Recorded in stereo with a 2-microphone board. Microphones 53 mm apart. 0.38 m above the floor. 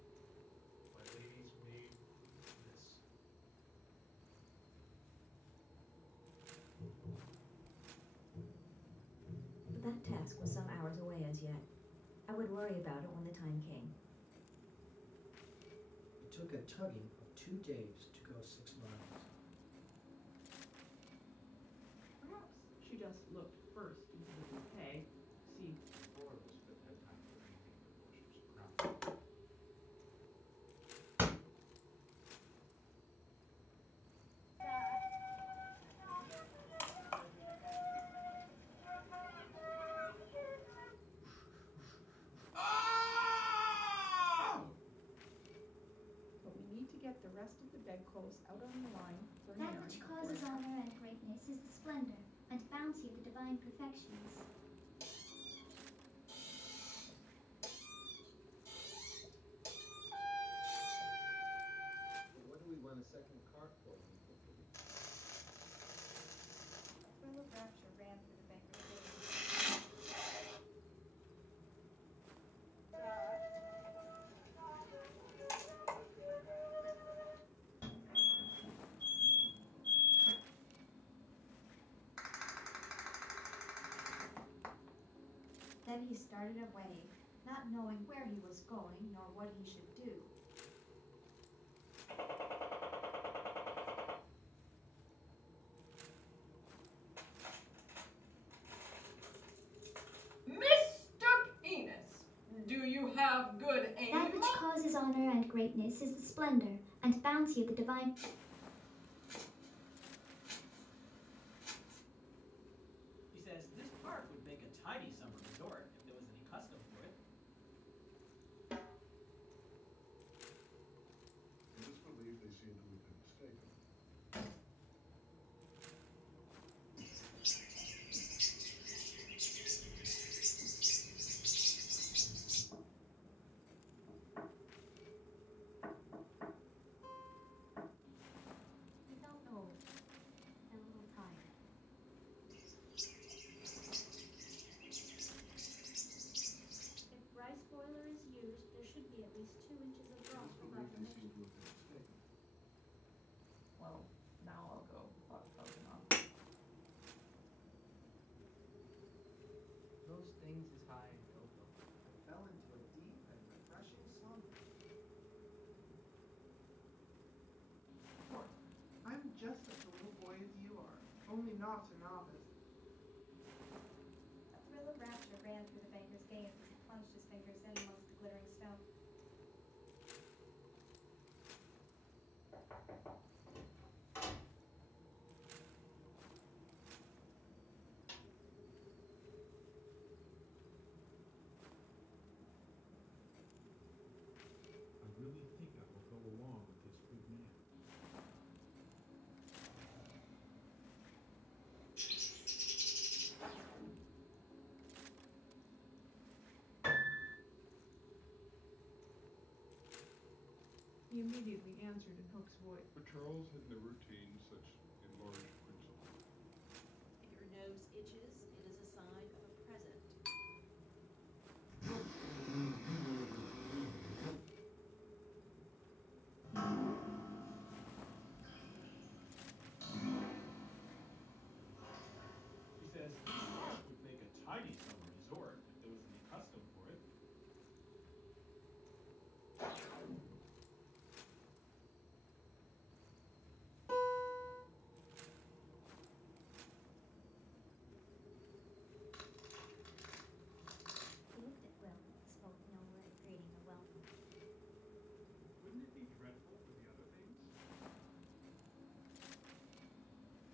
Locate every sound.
0.9 s a man speaking: 45° left (ahead or behind), 1.6 m
6.8 s tapping: 35° left (ahead or behind), 2.5 m
9.8 s a woman speaking: 45° left (ahead or behind), 1.0 m
16.2 s a man speaking: 20° left (ahead or behind), 2 m
22.2 s a woman speaking: 20° left (ahead or behind), 0.9 m
25.9 s a man speaking: 10° right (ahead or behind), 1.3 m
28.8 s a crack: 15° left (ahead or behind), 0.6 m
31.2 s a door slam: 40° right (ahead or behind), 1.1 m
34.6 s a dropped coin: 40° left (ahead or behind), 0.5 m
41.2 s breathing: 10° left (ahead or behind), 1.8 m
42.5 s a scream: 25° left (ahead or behind), 1.8 m
46.4 s a woman speaking: 15° left (ahead or behind), 0.8 m
49.6 s a woman speaking: 45° left (ahead or behind), 2.5 m
55.0 s a squeak: 60° left (ahead or behind), 1.5 m
60.1 s a trumpet: 5° right (ahead or behind), 0.7 m
62.3 s a man speaking: 25° left (ahead or behind), 1.3 m
64.7 s frying: 65° left (ahead or behind), 0.5 m
67.0 s a woman speaking: 20° left (ahead or behind), 1.6 m
68.7 s chopping: 10° right (ahead or behind), 0.7 m
72.9 s a dropped coin: 70° left (ahead or behind), 1.1 m
77.8 s a fire alarm: 40° left (ahead or behind), 2.5 m
82.2 s a rattle: 5° right (ahead or behind), 1.5 m
84.4 s a crack: 20° left (ahead or behind), 1.1 m
85.9 s a woman speaking: 60° left (ahead or behind), 1.6 m
92.1 s a gunshot: 60° left (ahead or behind), 0.8 m
97.2 s cutlery clinking: 45° right (ahead or behind), 0.6 m
100.5 s a shout: 10° right (ahead or behind), 1.0 m
104.1 s a woman speaking: 35° right (ahead or behind), 1.1 m
108.2 s chopping: 5° left (ahead or behind), 1.5 m
113.3 s a man speaking: 15° left (ahead or behind), 2 m
118.7 s a snare drum: 15° right (ahead or behind), 0.6 m
121.7 s a man speaking: 25° left (ahead or behind), 1.7 m
124.3 s a door slam: 40° left (ahead or behind), 1.2 m
127.0 s a bird: 25° left (ahead or behind), 1.8 m
132.7 s knocking: 45° left (ahead or behind), 1.6 m
137.0 s a guitar: 45° left (ahead or behind), 2.0 m
139.1 s a woman speaking: 5° right (ahead or behind), 1.0 m
142.5 s a bird: centre (ahead or behind), 0.8 m
147.1 s a woman speaking: 5° left (ahead or behind), 1.8 m
150.3 s a man speaking: 40° left (ahead or behind), 1.9 m
153.8 s a woman speaking: 50° left (ahead or behind), 1.6 m
156.1 s breaking glass: 30° left (ahead or behind), 0.8 m
160.0 s a man speaking: 5° left (ahead or behind), 1.1 m
162.0 s a man speaking: 40° left (ahead or behind), 2 m
168.3 s a woman speaking: 20° left (ahead or behind), 2.5 m
174.5 s a woman speaking: 25° left (ahead or behind), 1.8 m
177.8 s breaking glass: 35° left (ahead or behind), 1.3 m
182.5 s knocking: 50° left (ahead or behind), 2 m
188.1 s a snare drum: 30° left (ahead or behind), 1.9 m
195.0 s a man speaking: 20° right (ahead or behind), 1.4 m
199.5 s a drawer: 55° left (ahead or behind), 2.5 m
202.0 s a bird: 50° left (ahead or behind), 2.5 m
203.4 s a whoosh: 25° left (ahead or behind), 1.8 m
206.8 s a piano: 55° left (ahead or behind), 2.5 m
211.1 s a woman speaking: 35° left (ahead or behind), 0.9 m
212.9 s a man speaking: 20° left (ahead or behind), 0.8 m
217.2 s a woman speaking: 5° left (ahead or behind), 0.8 m
220.2 s a bell: 20° left (ahead or behind), 0.7 m
221.7 s a zipper: 15° left (ahead or behind), 1.8 m
226.4 s dripping: 55° left (ahead or behind), 1.1 m
232.8 s a man speaking: 45° left (ahead or behind), 2.5 m
239.6 s a whoosh: 65° left (ahead or behind), 0.8 m
243.9 s a guitar: 25° left (ahead or behind), 2 m
249.1 s tearing paper: 30° left (ahead or behind), 1.1 m
251.3 s a woman speaking: 15° left (ahead or behind), 0.8 m
255.6 s a man speaking: 15° right (ahead or behind), 1.2 m